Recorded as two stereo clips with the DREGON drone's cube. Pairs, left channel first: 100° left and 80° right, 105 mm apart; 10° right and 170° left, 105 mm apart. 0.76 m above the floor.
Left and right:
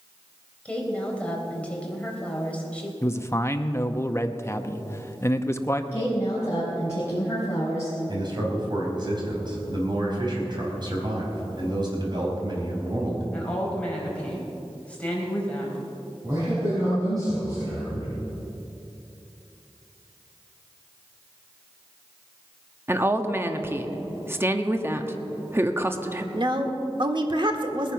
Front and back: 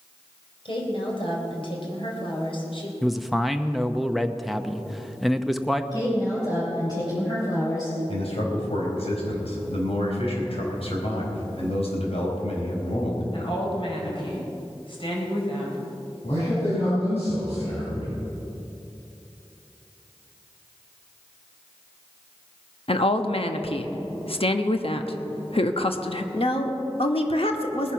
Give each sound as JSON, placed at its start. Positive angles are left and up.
{"t": 0.7, "sound": "a woman speaking", "azimuth_deg": 20, "distance_m": 3.5}
{"t": 3.0, "sound": "a man speaking", "azimuth_deg": 80, "distance_m": 0.7}
{"t": 5.9, "sound": "a woman speaking", "azimuth_deg": 35, "distance_m": 4.5}
{"t": 8.1, "sound": "a man speaking", "azimuth_deg": -35, "distance_m": 4.5}
{"t": 13.3, "sound": "a woman speaking", "azimuth_deg": 25, "distance_m": 5.0}
{"t": 16.2, "sound": "a man speaking", "azimuth_deg": -25, "distance_m": 5.5}
{"t": 22.9, "sound": "a woman speaking", "azimuth_deg": -15, "distance_m": 1.0}
{"t": 26.3, "sound": "a woman speaking", "azimuth_deg": -40, "distance_m": 1.6}